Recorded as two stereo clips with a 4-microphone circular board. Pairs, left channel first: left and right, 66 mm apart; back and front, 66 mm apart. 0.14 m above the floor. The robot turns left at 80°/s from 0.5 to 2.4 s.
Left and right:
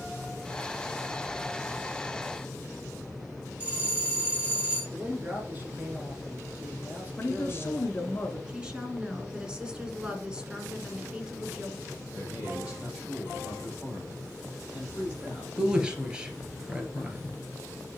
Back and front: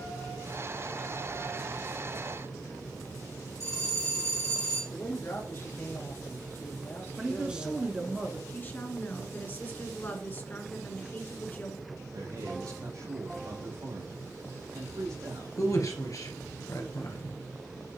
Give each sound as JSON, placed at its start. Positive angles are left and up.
{"t": 3.6, "sound": "a bell", "azimuth_deg": -155, "distance_m": 3.5}
{"t": 4.9, "sound": "a man speaking", "azimuth_deg": -145, "distance_m": 2.5}
{"t": 7.2, "sound": "a man speaking", "azimuth_deg": 70, "distance_m": 1.5}
{"t": 8.5, "sound": "a woman speaking", "azimuth_deg": -155, "distance_m": 1.7}
{"t": 12.1, "sound": "a man speaking", "azimuth_deg": -20, "distance_m": 4.0}
{"t": 15.6, "sound": "a woman speaking", "azimuth_deg": -165, "distance_m": 2.0}